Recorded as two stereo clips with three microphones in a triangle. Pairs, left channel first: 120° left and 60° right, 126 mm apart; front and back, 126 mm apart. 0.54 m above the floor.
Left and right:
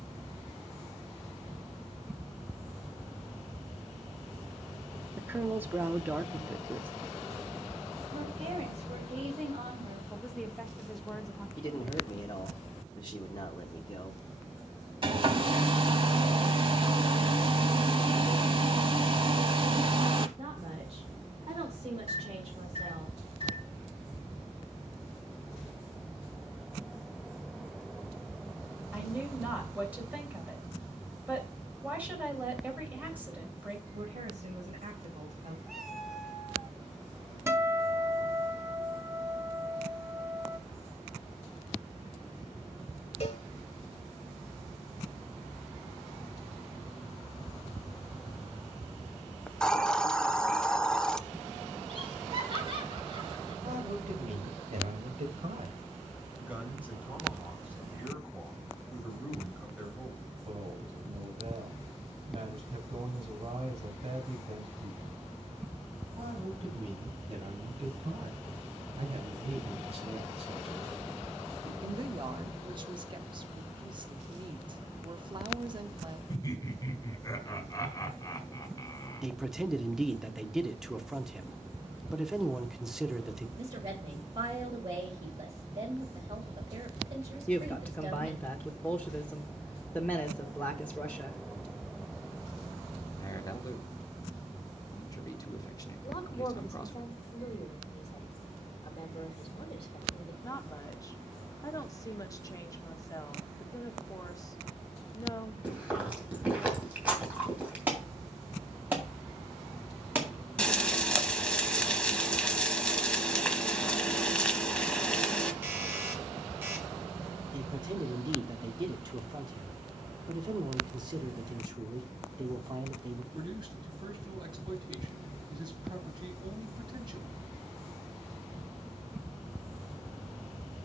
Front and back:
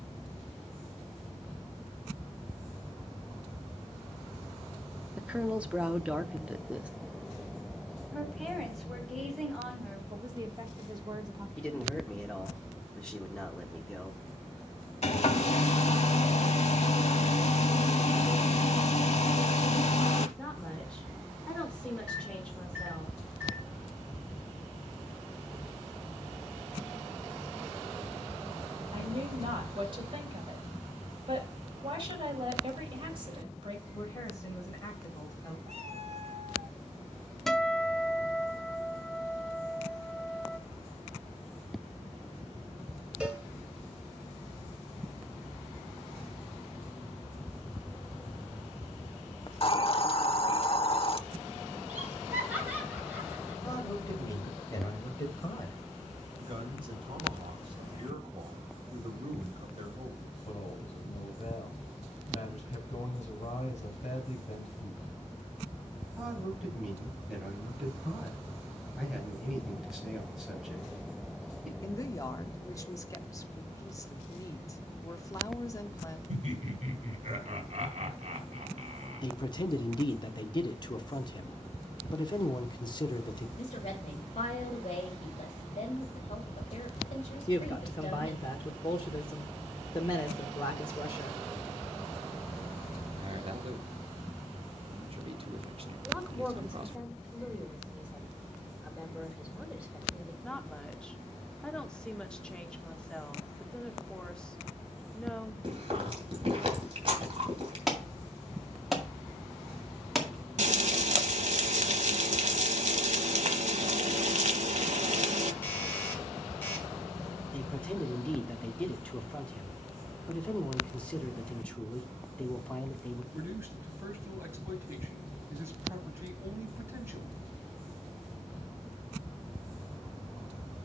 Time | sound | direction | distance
5.2 | a woman speaking | 110° right | 0.6 m
8.1 | a woman speaking | 90° right | 3.5 m
10.1 | a woman speaking | 150° right | 1.3 m
11.6 | a man speaking | 80° left | 0.9 m
15.0 | a hair dryer | 15° right | 0.6 m
20.4 | a woman speaking | 80° right | 1.7 m
22.1 | a microwave | 100° right | 3.5 m
28.9 | a woman speaking | 135° right | 3 m
33.9 | a woman speaking | 65° right | 3.5 m
35.7 | a cat meowing | 150° right | 1.1 m
37.5 | a guitar | 80° right | 0.7 m
43.2 | a cowbell | 100° left | 1.2 m
49.5 | a hiss | 35° left | 0.6 m
51.9 | laughter | 105° right | 3.5 m
53.6 | a man speaking | 60° right | 2.5 m
56.4 | a man speaking | 135° right | 2.5 m
60.4 | a man speaking | 30° right | 3 m
66.2 | a man speaking | 95° right | 3.5 m
71.8 | a woman speaking | 45° right | 0.8 m
76.3 | laughter | 175° left | 1.9 m
79.2 | a man speaking | 25° left | 0.8 m
83.6 | a woman speaking | 30° right | 2 m
87.5 | a woman speaking | 45° left | 1.0 m
93.2 | a man speaking | 170° left | 1.0 m
96.0 | a woman speaking | 90° left | 1.7 m
100.4 | a woman speaking | 80° left | 0.9 m
105.6 | chewing | 135° right | 3 m
107.9 | an alarm | 95° right | 1.9 m
110.6 | frying | 160° right | 1.0 m
115.6 | a doorbell | 35° right | 1.3 m
117.5 | a man speaking | 75° right | 1.1 m
123.3 | a man speaking | 110° right | 3 m